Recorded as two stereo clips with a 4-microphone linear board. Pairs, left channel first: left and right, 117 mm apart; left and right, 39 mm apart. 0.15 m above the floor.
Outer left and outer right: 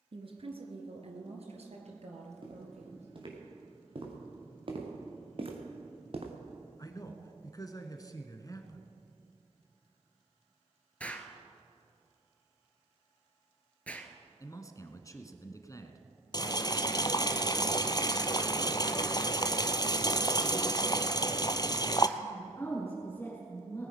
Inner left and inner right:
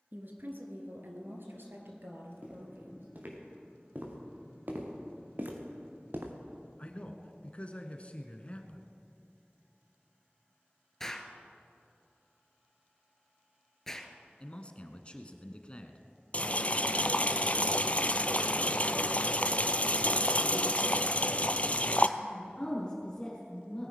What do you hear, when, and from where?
0.1 s a woman speaking: 50° right (ahead or behind), 1.9 m; by 3.1 s 70° right (ahead or behind), 4 m
2.4 s footsteps: 45° right (ahead or behind), 4.5 m; by 6.3 s 55° right (ahead or behind), 2.5 m
6.8 s a man speaking: 30° left (ahead or behind), 1.3 m
11.0 s an explosion: 10° left (ahead or behind), 1.3 m
14.4 s a man speaking: 30° left (ahead or behind), 1.2 m
16.3 s boiling: 35° left (ahead or behind), 0.6 m
22.2 s a woman speaking: 25° left (ahead or behind), 5.5 m